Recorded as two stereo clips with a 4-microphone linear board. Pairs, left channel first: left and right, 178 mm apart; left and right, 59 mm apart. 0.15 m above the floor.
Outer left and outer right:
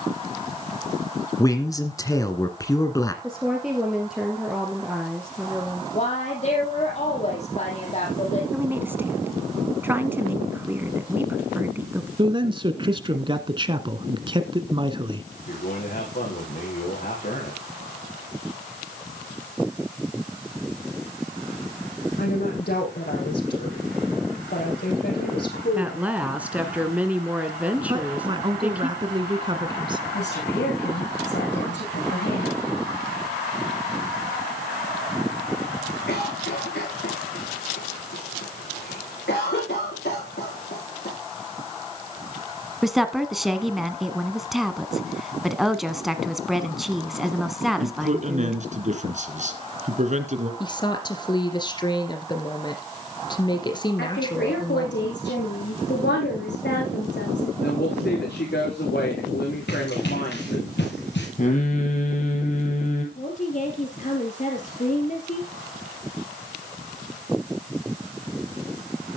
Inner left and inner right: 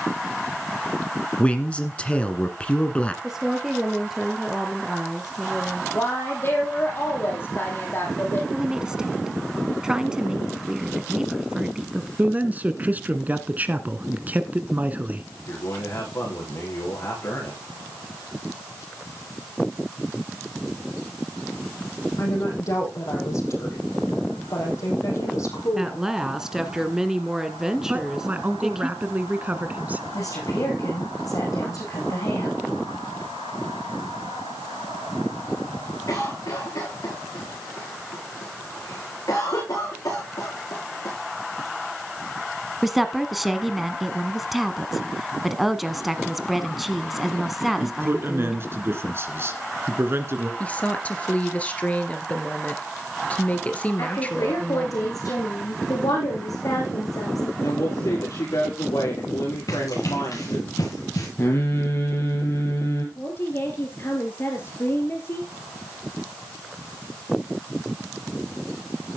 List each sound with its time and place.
1.4 s a man speaking: 20° left (ahead or behind), 1.8 m
3.2 s a woman speaking: 5° right (ahead or behind), 2.5 m
5.9 s a woman speaking: 40° left (ahead or behind), 6.5 m
8.5 s a woman speaking: 10° right (ahead or behind), 1.1 m
12.2 s a man speaking: 25° right (ahead or behind), 1.4 m
15.3 s a man speaking: 55° left (ahead or behind), 8.5 m
22.2 s a woman speaking: 70° left (ahead or behind), 5 m
25.8 s a woman speaking: 10° right (ahead or behind), 1.8 m
27.9 s a woman speaking: 25° right (ahead or behind), 1.3 m
30.1 s a woman speaking: 80° left, 8.5 m
36.1 s a cough: 75° left (ahead or behind), 10 m
42.8 s a woman speaking: centre (ahead or behind), 1.1 m
47.8 s a man speaking: 40° right (ahead or behind), 2 m
50.6 s a woman speaking: 25° left (ahead or behind), 2.5 m
54.0 s a woman speaking: 80° left, 8.5 m
57.6 s a woman speaking: 70° left (ahead or behind), 9 m
59.7 s running footsteps: 75° left (ahead or behind), 9 m; by 61.3 s 90° left, 9 m
61.4 s singing: 45° left (ahead or behind), 4 m
63.1 s a woman speaking: 45° left (ahead or behind), 2.5 m